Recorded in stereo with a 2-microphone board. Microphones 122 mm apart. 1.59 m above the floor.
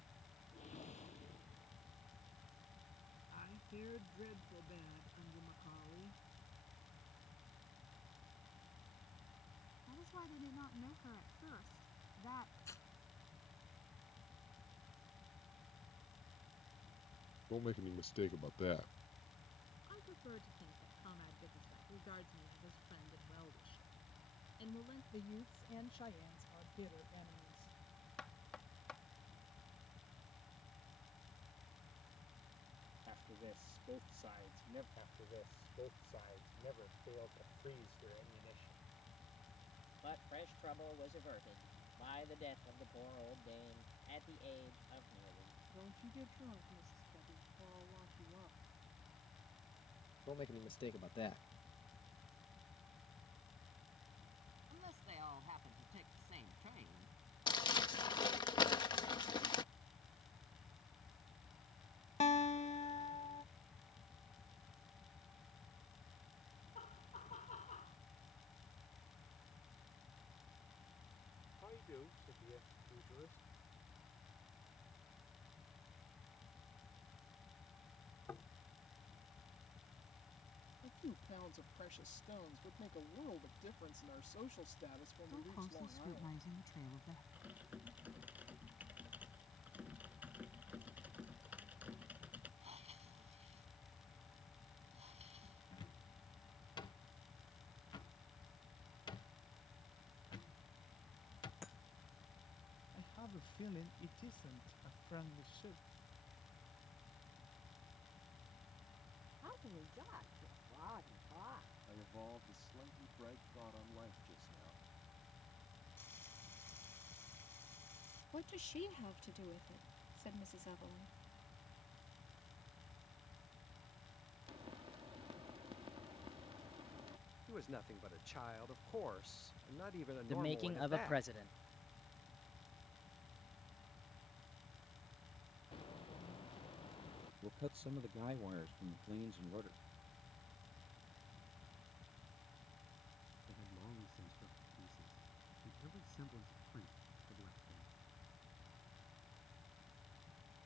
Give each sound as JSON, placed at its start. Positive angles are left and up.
{"t": 0.5, "sound": "a whoosh", "side_deg": 75}
{"t": 3.3, "sound": "a woman speaking", "side_deg": 85}
{"t": 9.9, "sound": "a woman speaking", "side_deg": 30}
{"t": 12.6, "sound": "tearing paper", "side_deg": 25}
{"t": 17.5, "sound": "a man speaking", "side_deg": 50}
{"t": 19.9, "sound": "a woman speaking", "side_deg": 45}
{"t": 25.1, "sound": "a woman speaking", "side_deg": 50}
{"t": 28.2, "sound": "knocking", "side_deg": 5}
{"t": 33.1, "sound": "a man speaking", "side_deg": -50}
{"t": 35.0, "sound": "a man speaking", "side_deg": 55}
{"t": 40.0, "sound": "a man speaking", "side_deg": 70}
{"t": 45.7, "sound": "a woman speaking", "side_deg": -30}
{"t": 50.3, "sound": "a man speaking", "side_deg": 45}
{"t": 54.7, "sound": "a woman speaking", "side_deg": -65}
{"t": 57.5, "sound": "crumpling", "side_deg": 40}
{"t": 62.2, "sound": "a guitar", "side_deg": 70}
{"t": 66.8, "sound": "laughter", "side_deg": 80}
{"t": 71.6, "sound": "a man speaking", "side_deg": 20}
{"t": 78.3, "sound": "knocking", "side_deg": 20}
{"t": 80.8, "sound": "a woman speaking", "side_deg": 80}
{"t": 85.3, "sound": "a woman speaking", "side_deg": 30}
{"t": 87.3, "sound": "typing on a keyboard", "side_deg": -15}
{"t": 92.6, "sound": "breathing", "side_deg": -60}
{"t": 95.7, "sound": "a cupboard door", "side_deg": 35}
{"t": 101.6, "sound": "breaking glass", "side_deg": 0}
{"t": 102.9, "sound": "a man speaking", "side_deg": 40}
{"t": 109.4, "sound": "a woman speaking", "side_deg": -25}
{"t": 111.9, "sound": "a man speaking", "side_deg": 0}
{"t": 116.0, "sound": "frying", "side_deg": 20}
{"t": 118.3, "sound": "a woman speaking", "side_deg": 80}
{"t": 124.5, "sound": "a pop", "side_deg": -50}
{"t": 127.5, "sound": "a man speaking", "side_deg": 0}
{"t": 130.3, "sound": "a man speaking", "side_deg": 0}
{"t": 135.7, "sound": "footsteps", "side_deg": 50}
{"t": 137.4, "sound": "a man speaking", "side_deg": -55}
{"t": 143.5, "sound": "a man speaking", "side_deg": 30}